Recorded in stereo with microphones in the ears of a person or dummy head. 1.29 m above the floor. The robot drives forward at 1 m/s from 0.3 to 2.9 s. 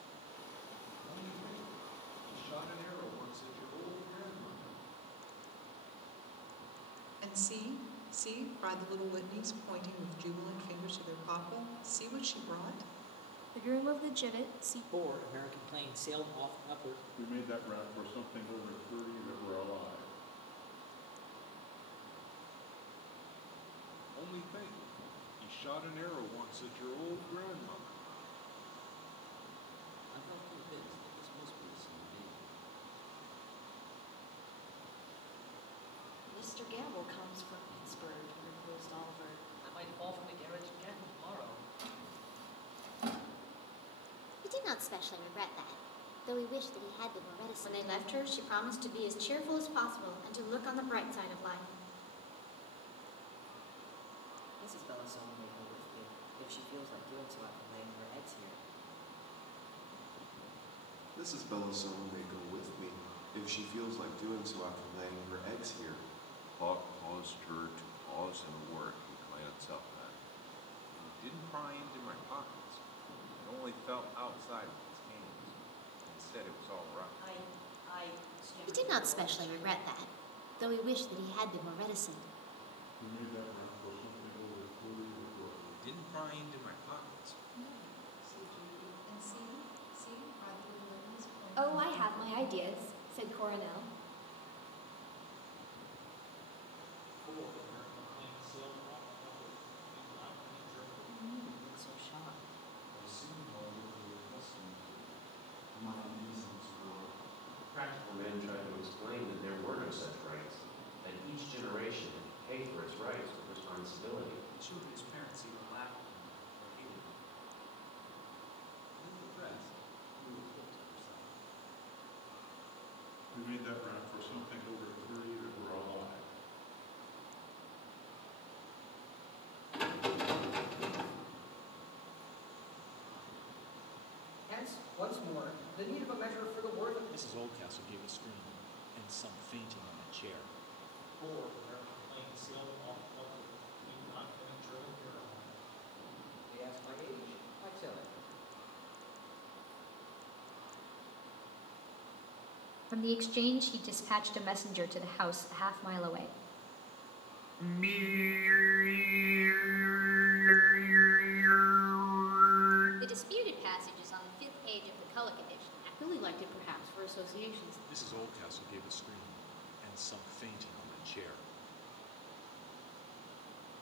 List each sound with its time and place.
1.1 s a man speaking: 65° left (ahead or behind), 2.5 m; by 4.7 s 40° left (ahead or behind), 4 m
7.2 s a woman speaking: 75° right (ahead or behind), 0.9 m
13.6 s a woman speaking: 60° right (ahead or behind), 0.5 m
14.9 s a man speaking: 40° right (ahead or behind), 0.7 m
17.2 s a man speaking: 55° left (ahead or behind), 0.7 m
24.1 s a man speaking: 40° left (ahead or behind), 0.8 m
30.1 s a man speaking: 55° right (ahead or behind), 1.2 m
36.3 s a woman speaking: 30° left (ahead or behind), 1.1 m
39.6 s a man speaking: 5° left (ahead or behind), 1.8 m
41.8 s a drawer: 55° right (ahead or behind), 0.9 m
44.4 s a woman speaking: 20° left (ahead or behind), 0.5 m
47.6 s a woman speaking: 70° left (ahead or behind), 1.2 m
54.6 s a man speaking: 30° right (ahead or behind), 1.3 m
61.2 s a man speaking: 30° right (ahead or behind), 1.5 m
66.6 s a man speaking: 45° left (ahead or behind), 0.8 m
71.0 s a man speaking: 10° right (ahead or behind), 0.7 m
77.2 s a man speaking: 30° left (ahead or behind), 3.5 m
78.7 s a woman speaking: 85° right, 0.5 m
83.0 s a man speaking: 70° left (ahead or behind), 2.5 m
85.6 s a man speaking: 65° left (ahead or behind), 1.6 m
87.5 s a woman speaking: 50° left (ahead or behind), 2.5 m
89.1 s a woman speaking: 80° left, 3 m
91.6 s a woman speaking: 35° right (ahead or behind), 1.0 m
97.3 s a man speaking: centre (ahead or behind), 2.5 m
101.0 s a woman speaking: 30° left (ahead or behind), 1.0 m
102.9 s a man speaking: 30° left (ahead or behind), 4.5 m
107.7 s a man speaking: 25° right (ahead or behind), 3 m
114.5 s a man speaking: 80° left, 2.5 m
119.0 s a man speaking: 75° left (ahead or behind), 1.8 m
123.3 s a man speaking: 85° left, 3.5 m
129.7 s a rattle: 10° left (ahead or behind), 1.3 m
134.5 s a man speaking: 40° left (ahead or behind), 3 m
137.1 s a man speaking: 30° right (ahead or behind), 0.6 m
141.2 s a man speaking: 25° left (ahead or behind), 3 m
146.5 s a man speaking: 30° left (ahead or behind), 1.0 m
152.9 s a woman speaking: 15° right (ahead or behind), 0.6 m
157.6 s singing: 5° right (ahead or behind), 0.7 m
163.0 s a woman speaking: 65° right (ahead or behind), 0.8 m
166.0 s a woman speaking: 50° left (ahead or behind), 0.9 m
167.9 s a man speaking: 60° left (ahead or behind), 0.7 m